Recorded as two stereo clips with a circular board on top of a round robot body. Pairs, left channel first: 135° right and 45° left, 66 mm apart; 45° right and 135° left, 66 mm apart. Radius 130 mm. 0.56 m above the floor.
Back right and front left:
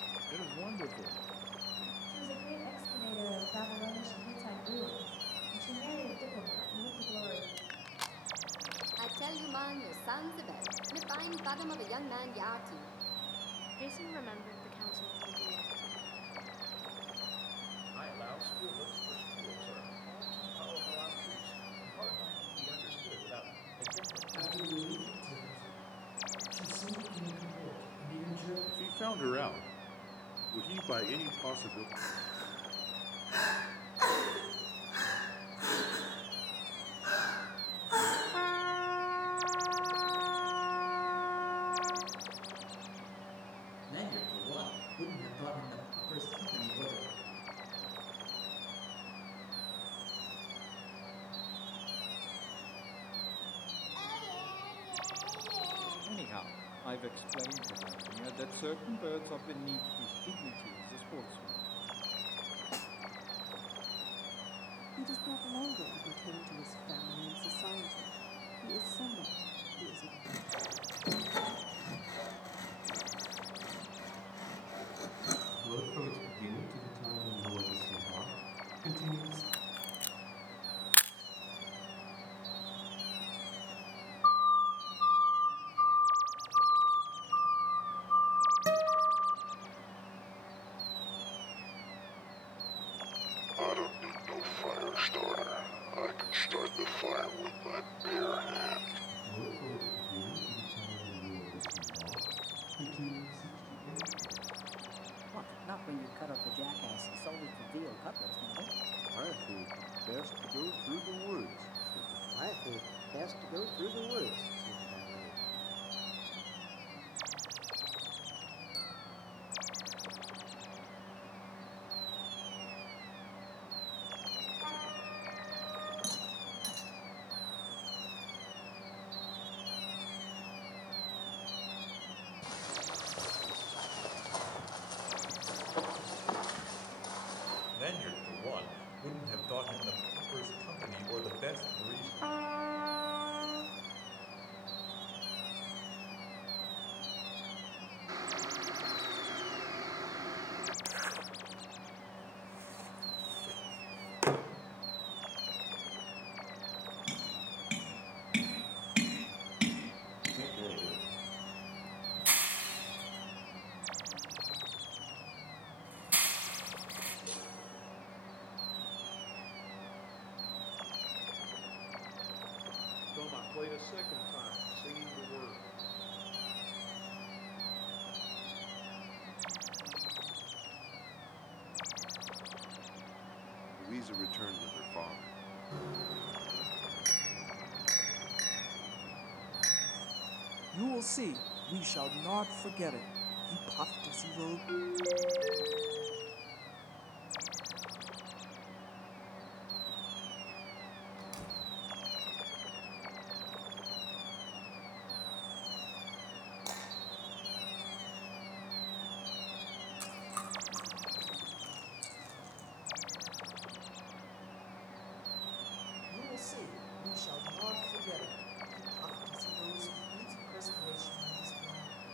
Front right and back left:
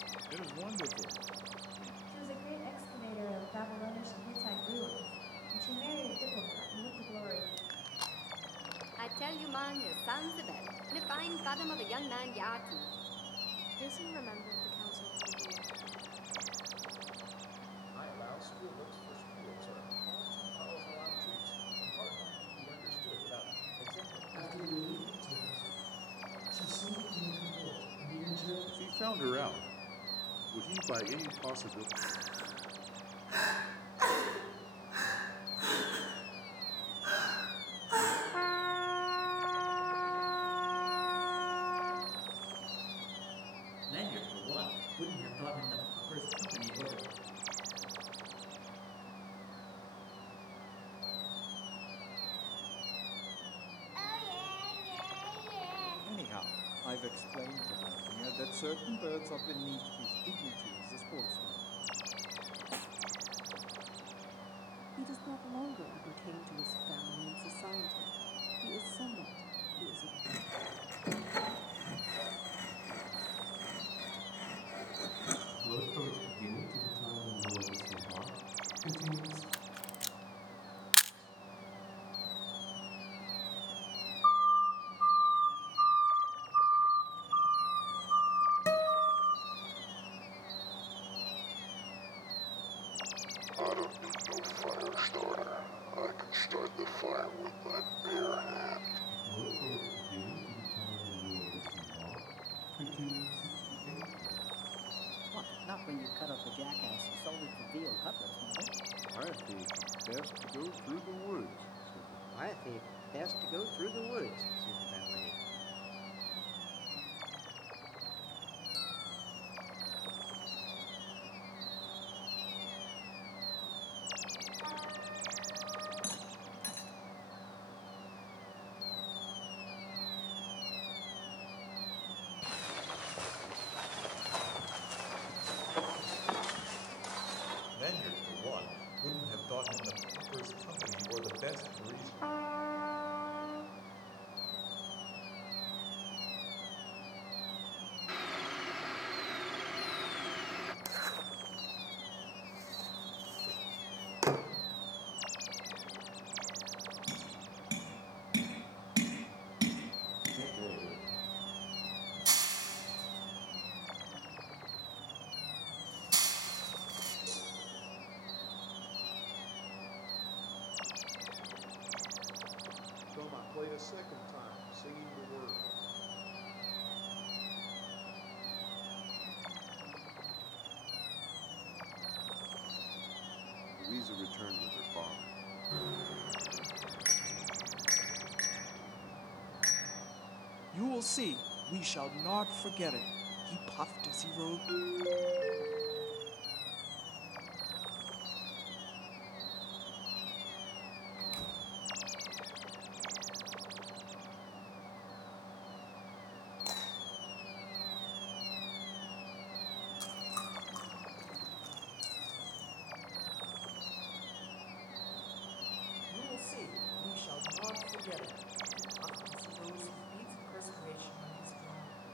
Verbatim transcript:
It is wonderful. She was a great excavator of Babylonish Hittite ruins, and she married a diplomat and lived to glory. I tell you, man, your son's the best. Me fine bottom of a young man, Yati. Jason remembered the council's review. I allow school books for schools are powerful outreach, and hardly to be understood without after the relief of tears, she seemed to be controlled and be injured. If he found her out, would he by any possibility? Lanyard, for one, wouldn't have brought him the first company with it. Anyhow, I've explained to Lanyard that certain birds are beneath his dignity as a sportsman. He does not longer pertain to his family and society. He is somewhat. He is a... Both from its beginning to the time when Lord was so hard, continues. I don't need no fire starter. I can start the fire with my bare hand. Both from its beginning to the time when Lord was so hard, continues. What? Not when you cut up the jackass and sold it for veal cutlets, mother. I think best to go through the woods. I think best to go through the woods. Lanyard, for one, wouldn't have thought him the properest company or the best reason. I played a second time, singing the word. Louisa returned with her father. You will see, we shall not forget it. He puffed as he rode. We shall not forget it.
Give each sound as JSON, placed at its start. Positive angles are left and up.
{"t": 0.3, "sound": "a man speaking", "azimuth_deg": -120, "distance_m": 1.3}
{"t": 2.1, "sound": "a woman speaking", "azimuth_deg": -105, "distance_m": 4.0}
{"t": 7.6, "sound": "crushing", "azimuth_deg": -45, "distance_m": 1.2}
{"t": 9.0, "sound": "a woman speaking", "azimuth_deg": 20, "distance_m": 1.9}
{"t": 13.8, "sound": "a woman speaking", "azimuth_deg": -65, "distance_m": 1.5}
{"t": 17.9, "sound": "a man speaking", "azimuth_deg": -25, "distance_m": 3.0}
{"t": 24.3, "sound": "a man speaking", "azimuth_deg": 165, "distance_m": 8.0}
{"t": 28.7, "sound": "a man speaking", "azimuth_deg": 170, "distance_m": 1.8}
{"t": 32.0, "sound": "crying", "azimuth_deg": 180, "distance_m": 7.0}
{"t": 38.3, "sound": "a trumpet", "azimuth_deg": -95, "distance_m": 1.3}
{"t": 43.9, "sound": "a man speaking", "azimuth_deg": -165, "distance_m": 8.5}
{"t": 54.0, "sound": "singing", "azimuth_deg": -150, "distance_m": 3.0}
{"t": 56.1, "sound": "a man speaking", "azimuth_deg": -80, "distance_m": 1.7}
{"t": 62.7, "sound": "a snare drum", "azimuth_deg": -170, "distance_m": 0.5}
{"t": 65.0, "sound": "a woman speaking", "azimuth_deg": -175, "distance_m": 1.5}
{"t": 70.2, "sound": "sawing", "azimuth_deg": -100, "distance_m": 1.8}
{"t": 75.5, "sound": "a man speaking", "azimuth_deg": 0, "distance_m": 5.0}
{"t": 79.5, "sound": "a camera shutter", "azimuth_deg": -125, "distance_m": 0.7}
{"t": 84.2, "sound": "a siren", "azimuth_deg": -115, "distance_m": 2.0}
{"t": 88.7, "sound": "a guitar", "azimuth_deg": 5, "distance_m": 2.0}
{"t": 93.6, "sound": "laughter", "azimuth_deg": 120, "distance_m": 1.3}
{"t": 99.1, "sound": "a man speaking", "azimuth_deg": -155, "distance_m": 4.0}
{"t": 105.3, "sound": "a man speaking", "azimuth_deg": 85, "distance_m": 1.6}
{"t": 109.1, "sound": "a man speaking", "azimuth_deg": 10, "distance_m": 1.3}
{"t": 112.3, "sound": "a man speaking", "azimuth_deg": 35, "distance_m": 1.5}
{"t": 118.7, "sound": "a bell", "azimuth_deg": -140, "distance_m": 2.5}
{"t": 124.6, "sound": "a flute", "azimuth_deg": 115, "distance_m": 6.0}
{"t": 126.0, "sound": "a rattle", "azimuth_deg": 15, "distance_m": 1.5}
{"t": 132.4, "sound": "footsteps", "azimuth_deg": -150, "distance_m": 6.0}
{"t": 137.8, "sound": "a man speaking", "azimuth_deg": 100, "distance_m": 4.0}
{"t": 142.2, "sound": "a trumpet", "azimuth_deg": -10, "distance_m": 1.9}
{"t": 148.1, "sound": "boiling", "azimuth_deg": 50, "distance_m": 1.1}
{"t": 150.8, "sound": "a zipper", "azimuth_deg": 100, "distance_m": 1.1}
{"t": 157.1, "sound": "tapping", "azimuth_deg": 125, "distance_m": 5.0}
{"t": 160.4, "sound": "a rattle", "azimuth_deg": 110, "distance_m": 1.8}
{"t": 167.3, "sound": "a chime", "azimuth_deg": 115, "distance_m": 1.6}
{"t": 173.2, "sound": "a man speaking", "azimuth_deg": 160, "distance_m": 2.5}
{"t": 183.8, "sound": "a man speaking", "azimuth_deg": 140, "distance_m": 1.2}
{"t": 185.7, "sound": "a bicycle bell", "azimuth_deg": 75, "distance_m": 7.0}
{"t": 190.7, "sound": "a woman speaking", "azimuth_deg": 50, "distance_m": 1.1}
{"t": 194.7, "sound": "a doorbell", "azimuth_deg": 175, "distance_m": 1.5}
{"t": 201.2, "sound": "a door slam", "azimuth_deg": 70, "distance_m": 4.0}
{"t": 206.7, "sound": "breaking glass", "azimuth_deg": 80, "distance_m": 9.5}
{"t": 210.0, "sound": "chewing", "azimuth_deg": -15, "distance_m": 5.5}
{"t": 216.1, "sound": "a woman speaking", "azimuth_deg": 15, "distance_m": 3.5}